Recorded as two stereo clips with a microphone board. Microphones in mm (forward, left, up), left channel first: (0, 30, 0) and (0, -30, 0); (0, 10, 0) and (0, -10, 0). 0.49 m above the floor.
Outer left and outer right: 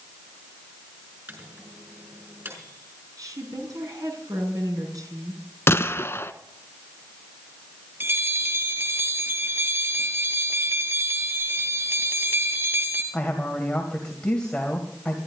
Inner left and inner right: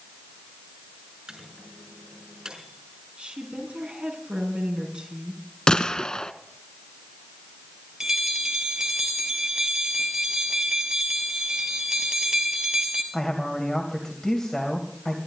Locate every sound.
1.3 s a microwave: 40° right (ahead or behind), 5.5 m
3.2 s a woman speaking: 80° right, 5 m
5.7 s a gunshot: 45° left (ahead or behind), 0.9 m
8.0 s a bell: 35° right (ahead or behind), 2 m
13.1 s a woman speaking: 15° left (ahead or behind), 3 m